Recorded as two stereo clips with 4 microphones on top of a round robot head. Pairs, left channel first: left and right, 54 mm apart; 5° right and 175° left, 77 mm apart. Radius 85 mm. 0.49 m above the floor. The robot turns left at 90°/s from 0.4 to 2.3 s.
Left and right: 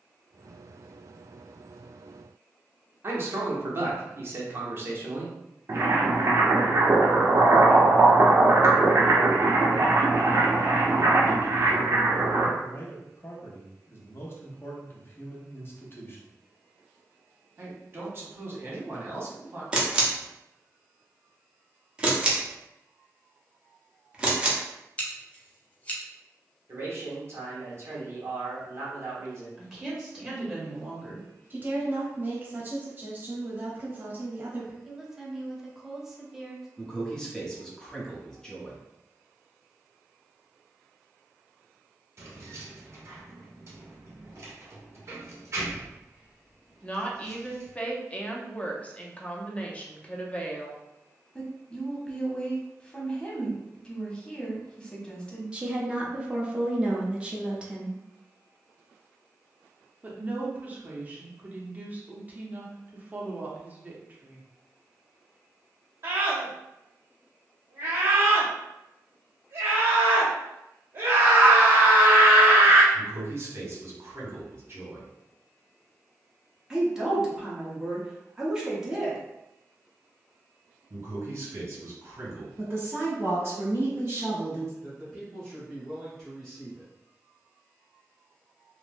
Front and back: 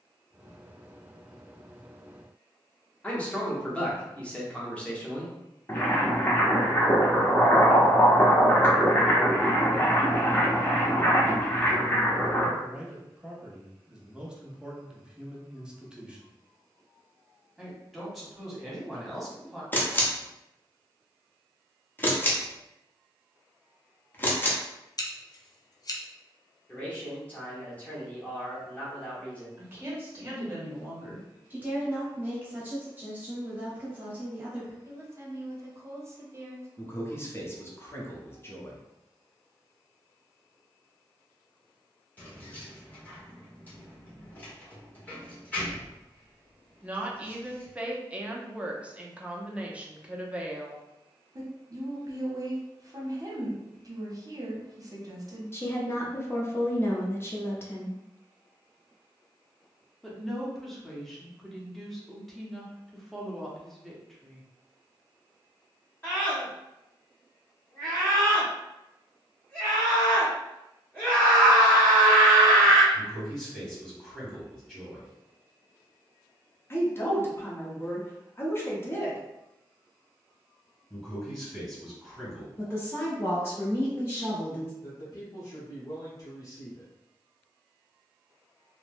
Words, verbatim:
I'm strong for Buck, he said conversationally. The right of property is the most important of human institutions. I don't suppose anyone else can find... Duration, time, and eternity are not without reason. I can't stand it any longer. You dared not make such a suggestion without consulting the other... He looked at me with a cold, severe... Mukoki's face was crinkled with joy. Not even faith and works in combination could avail. But you will be away from him if you are here, he suggested. She had not before fully known that she loved him. But no persuasion could induce Utina to follow up his victory. Ah! Ah! Ah! Ah! Mukoki's face was crinkled with joy. I don't, upon my word. I wish I did. Mukoki's face was crinkled. But the sidewalks were neatly shoveled and... that the people should be willing to receive it.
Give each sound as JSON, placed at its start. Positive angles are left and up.
{"t": 3.0, "sound": "a man speaking", "azimuth_deg": -75, "distance_m": 1.0}
{"t": 5.7, "sound": "boiling", "azimuth_deg": -65, "distance_m": 0.7}
{"t": 12.6, "sound": "a man speaking", "azimuth_deg": 105, "distance_m": 0.9}
{"t": 17.6, "sound": "a man speaking", "azimuth_deg": -95, "distance_m": 1.4}
{"t": 19.7, "sound": "a camera shutter", "azimuth_deg": -40, "distance_m": 0.9}
{"t": 25.0, "sound": "scissors", "azimuth_deg": 25, "distance_m": 0.7}
{"t": 26.7, "sound": "a man speaking", "azimuth_deg": -70, "distance_m": 1.2}
{"t": 29.6, "sound": "a woman speaking", "azimuth_deg": 180, "distance_m": 1.1}
{"t": 31.5, "sound": "a woman speaking", "azimuth_deg": -125, "distance_m": 0.9}
{"t": 34.9, "sound": "a woman speaking", "azimuth_deg": -170, "distance_m": 0.9}
{"t": 36.8, "sound": "a man speaking", "azimuth_deg": 20, "distance_m": 0.9}
{"t": 42.2, "sound": "keys jangling", "azimuth_deg": -70, "distance_m": 1.3}
{"t": 46.8, "sound": "a woman speaking", "azimuth_deg": 120, "distance_m": 0.7}
{"t": 51.4, "sound": "a woman speaking", "azimuth_deg": 160, "distance_m": 1.1}
{"t": 55.5, "sound": "a woman speaking", "azimuth_deg": -30, "distance_m": 0.8}
{"t": 60.0, "sound": "a woman speaking", "azimuth_deg": -90, "distance_m": 0.8}
{"t": 66.0, "sound": "a scream", "azimuth_deg": -60, "distance_m": 1.5}
{"t": 72.9, "sound": "a man speaking", "azimuth_deg": -85, "distance_m": 1.7}
{"t": 76.7, "sound": "a woman speaking", "azimuth_deg": -20, "distance_m": 1.0}
{"t": 80.9, "sound": "a man speaking", "azimuth_deg": -85, "distance_m": 1.8}
{"t": 82.6, "sound": "a woman speaking", "azimuth_deg": -55, "distance_m": 1.9}
{"t": 84.8, "sound": "a man speaking", "azimuth_deg": 5, "distance_m": 1.0}